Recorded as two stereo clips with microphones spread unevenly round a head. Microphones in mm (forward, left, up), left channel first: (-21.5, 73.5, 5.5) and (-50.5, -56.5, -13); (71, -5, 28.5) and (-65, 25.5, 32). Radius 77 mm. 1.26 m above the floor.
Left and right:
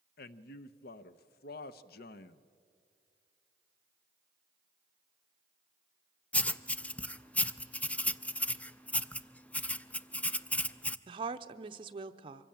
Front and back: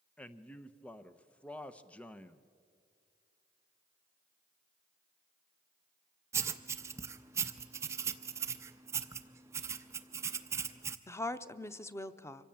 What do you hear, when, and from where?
0.2 s a man speaking: 70° left, 0.7 m
6.3 s writing: 125° left, 0.5 m
11.1 s a woman speaking: 75° right, 0.7 m